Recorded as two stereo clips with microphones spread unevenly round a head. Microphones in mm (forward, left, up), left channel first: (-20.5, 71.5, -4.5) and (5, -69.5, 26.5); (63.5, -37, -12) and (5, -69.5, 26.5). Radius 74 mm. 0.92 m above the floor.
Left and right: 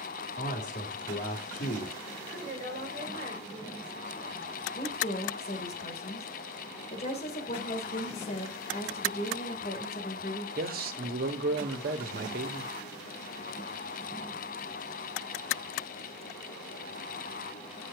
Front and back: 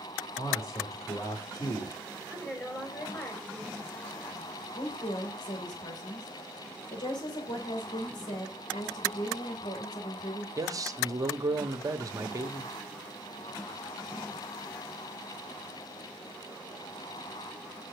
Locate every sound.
0.3 s a man speaking: 65° left, 3.5 m
2.3 s a woman speaking: 35° right, 5 m
4.7 s a woman speaking: 50° left, 3 m
10.6 s a man speaking: 110° right, 1.4 m